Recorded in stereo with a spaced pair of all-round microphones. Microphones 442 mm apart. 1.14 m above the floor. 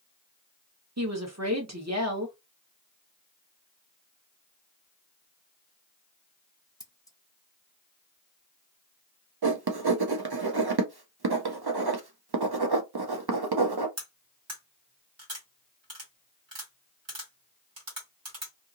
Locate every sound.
1.0 s a woman speaking: 35° right (ahead or behind), 1.1 m
6.8 s scissors: 10° left (ahead or behind), 0.6 m
9.4 s writing: 60° right (ahead or behind), 0.7 m
14.0 s cutlery clinking: 80° right, 1.3 m